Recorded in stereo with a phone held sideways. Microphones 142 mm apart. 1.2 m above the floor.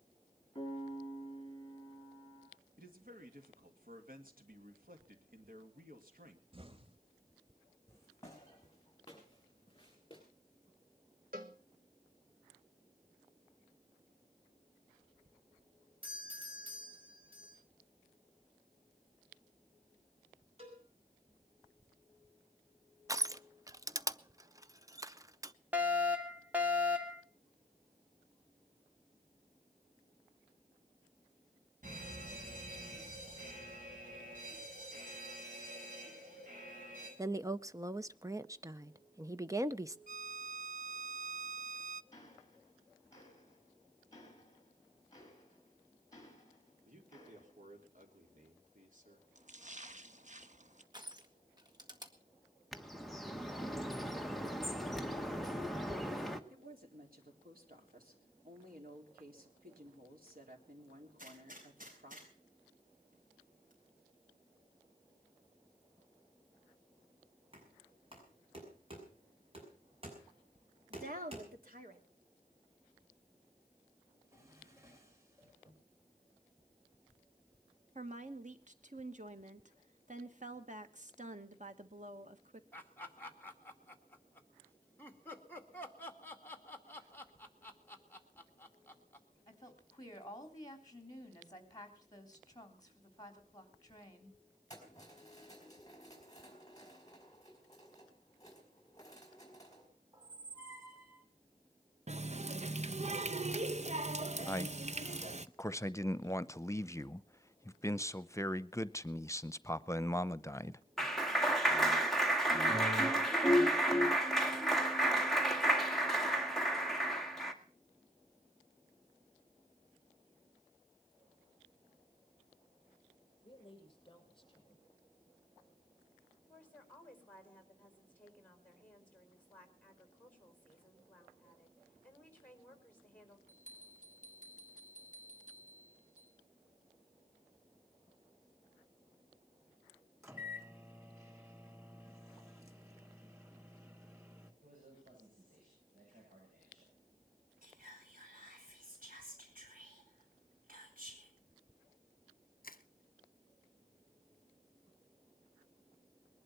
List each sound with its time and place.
0.6 s a piano: 35° left (ahead or behind), 5.5 m
2.8 s a man speaking: 75° right (ahead or behind), 2.5 m
6.5 s an explosion: 40° right (ahead or behind), 1.1 m
7.9 s footsteps: 15° left (ahead or behind), 5 m; by 10.2 s 30° left (ahead or behind), 8 m
11.3 s a cowbell: 70° right (ahead or behind), 1.6 m
16.0 s a doorbell: 40° right (ahead or behind), 8.5 m
20.6 s a cowbell: 45° right (ahead or behind), 6.5 m
23.1 s crushing: 20° right (ahead or behind), 0.5 m
25.7 s a fire alarm: 10° right (ahead or behind), 1.5 m
31.8 s an alarm: 65° right (ahead or behind), 9.5 m
37.2 s a woman speaking: 20° right (ahead or behind), 0.7 m
40.1 s a violin: 60° right (ahead or behind), 0.6 m
42.1 s ticking: 25° left (ahead or behind), 3.5 m
46.9 s a man speaking: 60° right (ahead or behind), 3 m
49.4 s a splash: 55° right (ahead or behind), 1.0 m
50.9 s crushing: 30° right (ahead or behind), 1.8 m
52.7 s a bird: centre (ahead or behind), 1.2 m
56.5 s a woman speaking: 85° right, 3.5 m
61.2 s a gunshot: 65° right (ahead or behind), 7.5 m
67.5 s knocking: 40° right (ahead or behind), 6.5 m
70.9 s a woman speaking: 75° right (ahead or behind), 2.5 m
74.1 s a drawer: 20° right (ahead or behind), 3.5 m
78.0 s a woman speaking: 55° right (ahead or behind), 1.4 m
82.7 s laughter: 15° left (ahead or behind), 2 m
89.5 s a woman speaking: 25° left (ahead or behind), 3.5 m
94.7 s keys jangling: 25° left (ahead or behind), 5 m
100.1 s a squeak: 25° right (ahead or behind), 3 m
102.1 s a running tap: 50° right (ahead or behind), 0.6 m
104.5 s a man speaking: 20° left (ahead or behind), 0.7 m
111.0 s a clap: centre (ahead or behind), 1.9 m
123.4 s a woman speaking: 35° left (ahead or behind), 6.5 m
126.5 s a woman speaking: 10° left (ahead or behind), 4.5 m
133.5 s a bell: 60° right (ahead or behind), 6 m
140.2 s a microwave: 20° right (ahead or behind), 2.5 m
144.6 s a man speaking: 65° right (ahead or behind), 8 m
147.6 s whispering: 75° right (ahead or behind), 9.5 m
152.6 s crushing: 75° left (ahead or behind), 0.8 m